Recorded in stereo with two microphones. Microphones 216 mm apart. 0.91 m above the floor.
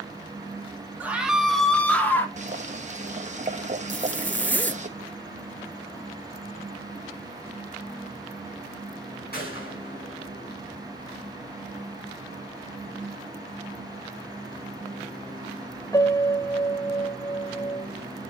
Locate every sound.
1.0 s a scream: 5° right (ahead or behind), 1.8 m; by 2.3 s 10° left (ahead or behind), 2.5 m
2.4 s boiling: 30° right (ahead or behind), 1.1 m
3.9 s a zipper: 5° left (ahead or behind), 0.5 m
9.3 s a gunshot: 45° left (ahead or behind), 6.5 m
15.9 s a piano: 15° left (ahead or behind), 0.6 m